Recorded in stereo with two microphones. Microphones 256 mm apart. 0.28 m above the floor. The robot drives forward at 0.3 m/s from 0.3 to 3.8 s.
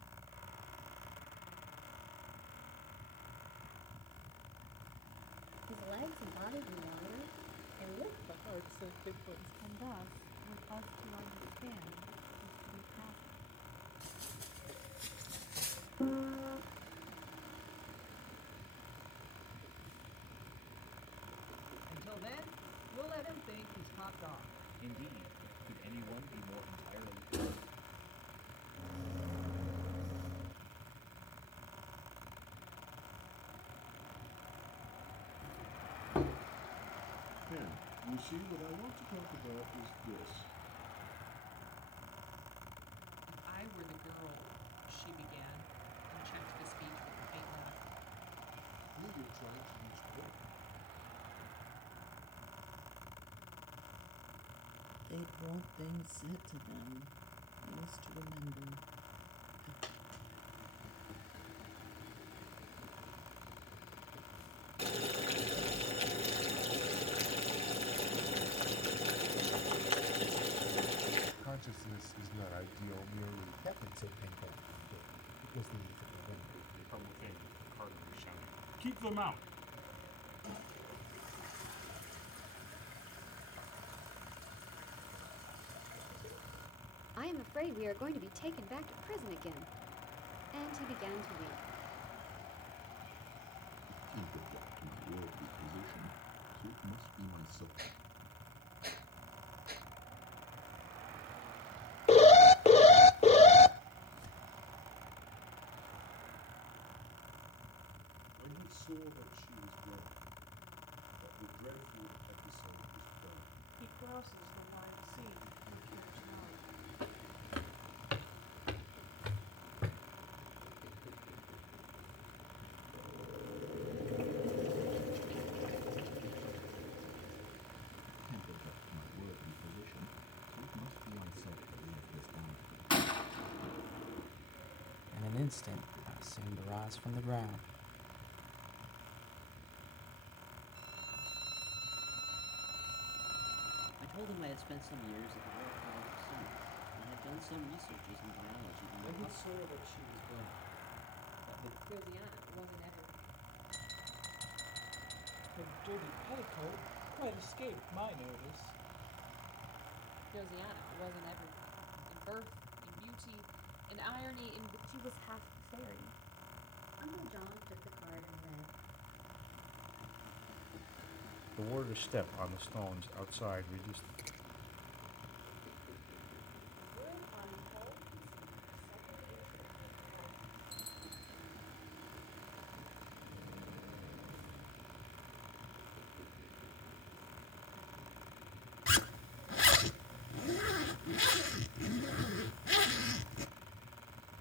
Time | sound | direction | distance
5.7 | a woman speaking | 45° right (ahead or behind) | 1.8 m
8.3 | a man speaking | 20° left (ahead or behind) | 0.9 m
9.6 | a woman speaking | 10° right (ahead or behind) | 1.9 m
14.0 | running footsteps | 60° right (ahead or behind) | 4 m
16.0 | a piano | centre (ahead or behind) | 2 m
21.9 | a woman speaking | 5° left (ahead or behind) | 1.4 m
24.8 | a man speaking | 35° right (ahead or behind) | 1.5 m
27.3 | a door slam | 80° right | 6.5 m
28.8 | a microwave | 15° right (ahead or behind) | 0.7 m
35.4 | a doorbell | 5° right (ahead or behind) | 3 m
37.5 | a man speaking | 25° right (ahead or behind) | 3.5 m
43.3 | a woman speaking | 40° left (ahead or behind) | 2 m
49.0 | a man speaking | 70° right (ahead or behind) | 8 m
55.1 | a woman speaking | 30° right (ahead or behind) | 3 m
59.8 | a dropped coin | 70° right (ahead or behind) | 4 m
64.8 | boiling | 25° right (ahead or behind) | 2.5 m
71.4 | a man speaking | 15° left (ahead or behind) | 1.2 m
73.6 | a man speaking | 30° left (ahead or behind) | 1.2 m
76.9 | a man speaking | 25° right (ahead or behind) | 2 m
80.4 | a toilet flushing | 55° right (ahead or behind) | 5 m
87.2 | a woman speaking | 5° right (ahead or behind) | 0.9 m
93.9 | a man speaking | 70° right (ahead or behind) | 3.5 m
97.8 | a whoosh | 35° right (ahead or behind) | 0.8 m
102.1 | an alarm | 25° left (ahead or behind) | 0.7 m
104.1 | tearing paper | 20° right (ahead or behind) | 4 m
108.4 | a man speaking | 80° right | 7.5 m
113.8 | a woman speaking | 70° right (ahead or behind) | 6 m
117.0 | footsteps | 80° right | 4 m
122.9 | boiling | 70° right (ahead or behind) | 7.5 m
128.1 | a man speaking | 40° right (ahead or behind) | 2.5 m
132.9 | a gunshot | 20° left (ahead or behind) | 1.7 m
135.1 | a man speaking | centre (ahead or behind) | 1.3 m
140.8 | a violin | 45° right (ahead or behind) | 0.6 m
144.0 | a man speaking | 25° right (ahead or behind) | 3.5 m
149.0 | a man speaking | 80° right | 7.5 m
151.9 | a woman speaking | 40° right (ahead or behind) | 6 m
153.7 | tapping | 75° right (ahead or behind) | 7.5 m
155.6 | a woman speaking | 25° right (ahead or behind) | 1.6 m
160.3 | a woman speaking | 20° right (ahead or behind) | 2.0 m
164.9 | a woman speaking | 10° left (ahead or behind) | 1.1 m
167.0 | a woman speaking | 55° right (ahead or behind) | 3.5 m
171.6 | a man speaking | 5° left (ahead or behind) | 1.0 m
174.2 | a finger snap | 40° right (ahead or behind) | 7 m
176.9 | a woman speaking | 55° right (ahead or behind) | 8 m
180.7 | a bell | 20° right (ahead or behind) | 3 m
183.1 | a microwave | 50° right (ahead or behind) | 7.5 m
188.9 | a zipper | 50° left (ahead or behind) | 0.8 m